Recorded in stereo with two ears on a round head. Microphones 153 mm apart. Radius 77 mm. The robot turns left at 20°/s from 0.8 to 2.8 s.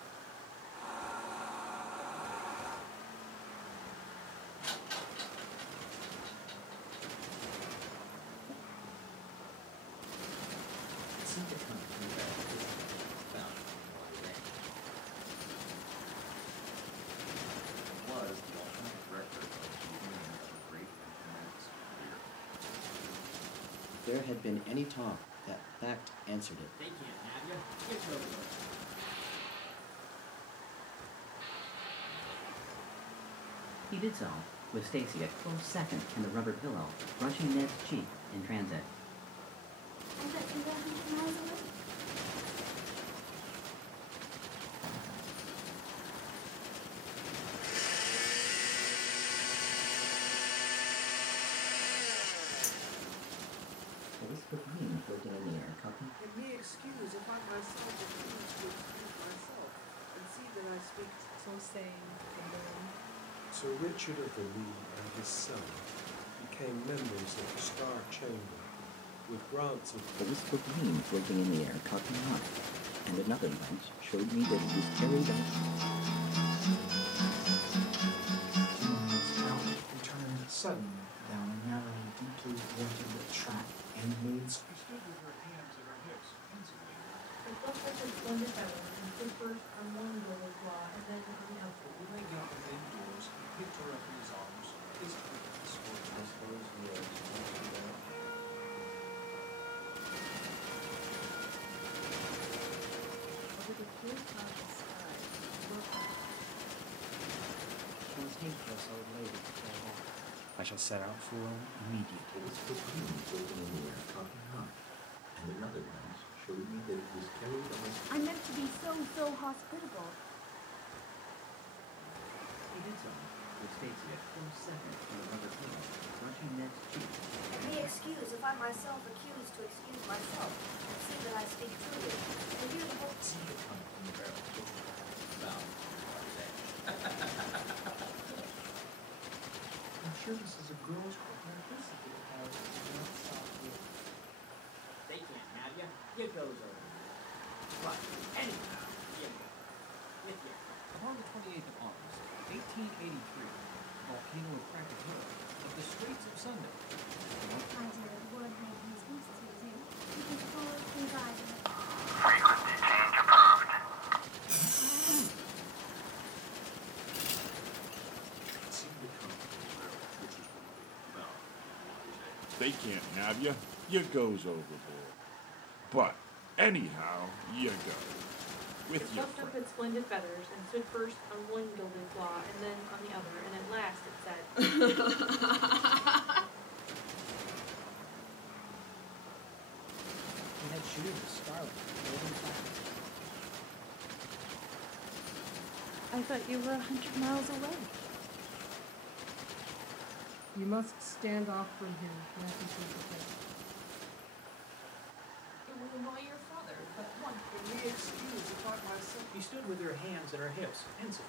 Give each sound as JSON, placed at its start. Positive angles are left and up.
{"t": 4.6, "sound": "a rattle", "side_deg": 5, "distance_m": 4.0}
{"t": 8.5, "sound": "a snare drum", "side_deg": 0, "distance_m": 7.0}
{"t": 11.2, "sound": "a man speaking", "side_deg": -60, "distance_m": 2.0}
{"t": 17.9, "sound": "a man speaking", "side_deg": -15, "distance_m": 5.0}
{"t": 23.9, "sound": "a man speaking", "side_deg": 35, "distance_m": 0.9}
{"t": 26.8, "sound": "a man speaking", "side_deg": -10, "distance_m": 6.5}
{"t": 28.9, "sound": "dishes clattering", "side_deg": -25, "distance_m": 4.5}
{"t": 33.9, "sound": "a man speaking", "side_deg": -10, "distance_m": 1.1}
{"t": 40.2, "sound": "a woman speaking", "side_deg": -20, "distance_m": 7.0}
{"t": 44.8, "sound": "an explosion", "side_deg": -25, "distance_m": 0.8}
{"t": 47.5, "sound": "a blender", "side_deg": 50, "distance_m": 0.5}
{"t": 52.6, "sound": "hammering", "side_deg": 40, "distance_m": 1.3}
{"t": 54.2, "sound": "a man speaking", "side_deg": -50, "distance_m": 1.4}
{"t": 56.2, "sound": "a woman speaking", "side_deg": -60, "distance_m": 1.9}
{"t": 61.4, "sound": "a woman speaking", "side_deg": -50, "distance_m": 1.0}
{"t": 63.5, "sound": "a man speaking", "side_deg": 40, "distance_m": 1.1}
{"t": 70.2, "sound": "a man speaking", "side_deg": 40, "distance_m": 0.5}
{"t": 74.4, "sound": "a guitar", "side_deg": -5, "distance_m": 6.5}
{"t": 78.8, "sound": "a man speaking", "side_deg": -15, "distance_m": 3.5}
{"t": 84.7, "sound": "a man speaking", "side_deg": -10, "distance_m": 4.5}
{"t": 87.5, "sound": "a woman speaking", "side_deg": -30, "distance_m": 3.5}
{"t": 91.8, "sound": "a man speaking", "side_deg": -20, "distance_m": 4.5}
{"t": 96.1, "sound": "a man speaking", "side_deg": -40, "distance_m": 3.0}
{"t": 98.1, "sound": "a flute", "side_deg": -10, "distance_m": 6.0}
{"t": 103.6, "sound": "a woman speaking", "side_deg": -35, "distance_m": 1.4}
{"t": 105.9, "sound": "a piano", "side_deg": -40, "distance_m": 2.5}
{"t": 108.0, "sound": "a woman speaking", "side_deg": -10, "distance_m": 1.2}
{"t": 110.6, "sound": "a man speaking", "side_deg": -30, "distance_m": 0.7}
{"t": 112.3, "sound": "a man speaking", "side_deg": -10, "distance_m": 7.0}
{"t": 118.1, "sound": "a woman speaking", "side_deg": 10, "distance_m": 1.1}
{"t": 122.7, "sound": "a man speaking", "side_deg": -60, "distance_m": 1.3}
{"t": 127.5, "sound": "a woman speaking", "side_deg": 10, "distance_m": 2.5}
{"t": 133.2, "sound": "a man speaking", "side_deg": 10, "distance_m": 2.0}
{"t": 136.9, "sound": "laughter", "side_deg": 5, "distance_m": 5.0}
{"t": 140.0, "sound": "a man speaking", "side_deg": -30, "distance_m": 3.0}
{"t": 141.4, "sound": "a man speaking", "side_deg": -30, "distance_m": 2.5}
{"t": 145.1, "sound": "a man speaking", "side_deg": 15, "distance_m": 1.5}
{"t": 150.9, "sound": "a man speaking", "side_deg": -45, "distance_m": 1.2}
{"t": 157.7, "sound": "a woman speaking", "side_deg": -5, "distance_m": 6.5}
{"t": 161.7, "sound": "a man speaking", "side_deg": -20, "distance_m": 0.7}
{"t": 164.5, "sound": "a zipper", "side_deg": -5, "distance_m": 0.6}
{"t": 167.1, "sound": "a crack", "side_deg": 40, "distance_m": 1.1}
{"t": 168.7, "sound": "a man speaking", "side_deg": 0, "distance_m": 7.0}
{"t": 172.6, "sound": "a man speaking", "side_deg": -30, "distance_m": 0.6}
{"t": 179.0, "sound": "a woman speaking", "side_deg": 0, "distance_m": 3.0}
{"t": 184.6, "sound": "laughter", "side_deg": 60, "distance_m": 0.8}
{"t": 190.6, "sound": "a man speaking", "side_deg": -5, "distance_m": 0.7}
{"t": 196.1, "sound": "a woman speaking", "side_deg": -5, "distance_m": 0.6}
{"t": 200.6, "sound": "a woman speaking", "side_deg": -20, "distance_m": 1.1}
{"t": 205.7, "sound": "a woman speaking", "side_deg": 0, "distance_m": 4.0}
{"t": 207.5, "sound": "a woman speaking", "side_deg": -20, "distance_m": 2.5}
{"t": 209.3, "sound": "a man speaking", "side_deg": -15, "distance_m": 3.0}